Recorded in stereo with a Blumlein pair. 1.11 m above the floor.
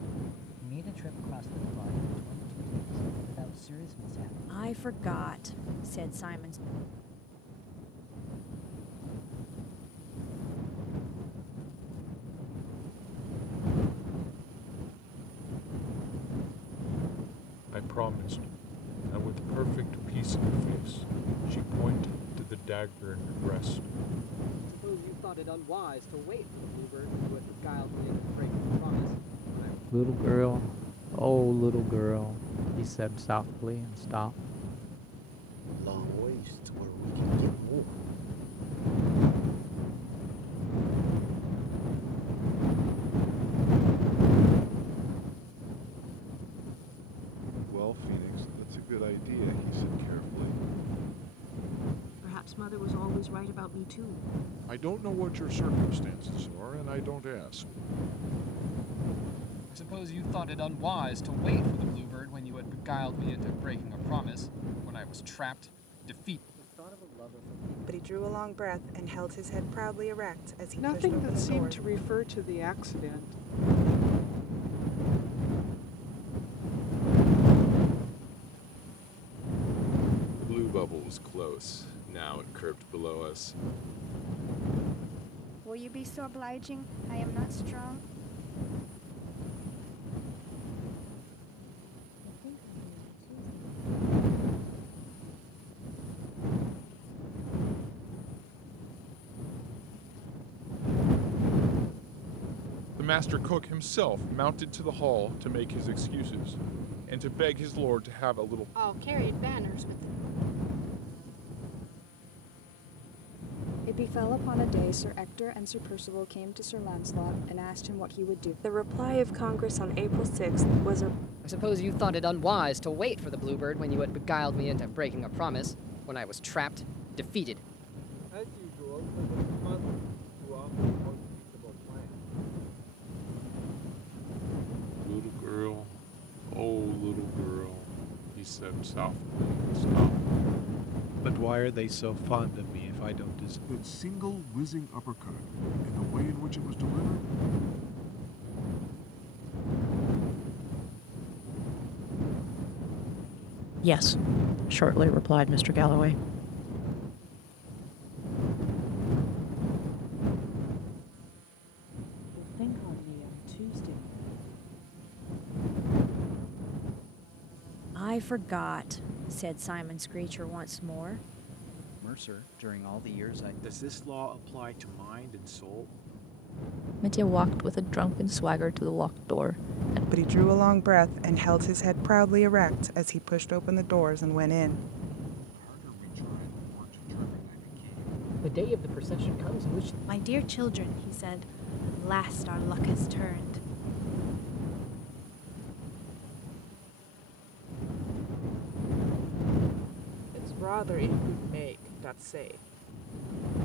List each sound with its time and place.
0.6 s a man speaking: 20° left
4.5 s a woman speaking: 20° left
17.7 s a man speaking: 40° left
24.6 s a man speaking: 60° left
29.9 s a man speaking: straight ahead
35.7 s a man speaking: 65° right
47.7 s a man speaking: 65° right
52.2 s a woman speaking: 40° left
54.7 s a man speaking: 30° right
59.7 s a man speaking: 20° left
66.5 s a man speaking: 20° right
67.9 s a woman speaking: 35° right
70.8 s a woman speaking: 40° left
80.4 s a man speaking: 40° left
85.7 s a woman speaking: 10° right
92.2 s a woman speaking: 55° left
103.0 s a man speaking: 50° right
108.8 s a woman speaking: 60° right
113.9 s a woman speaking: 55° left
118.6 s a woman speaking: 20° right
121.4 s a man speaking: 15° left
128.3 s a man speaking: 35° right
135.1 s a man speaking: 40° right
141.2 s a man speaking: 40° left
143.7 s a man speaking: 20° left
153.8 s a woman speaking: 45° left
162.4 s a woman speaking: 50° left
167.9 s a woman speaking: 10° right
172.0 s a man speaking: 60° left
173.6 s a man speaking: 35° right
177.0 s a woman speaking: 5° left
180.1 s a woman speaking: 55° right
185.5 s a man speaking: 60° right
188.4 s a man speaking: 5° left
190.1 s a woman speaking: 45° left
200.3 s a woman speaking: 40° right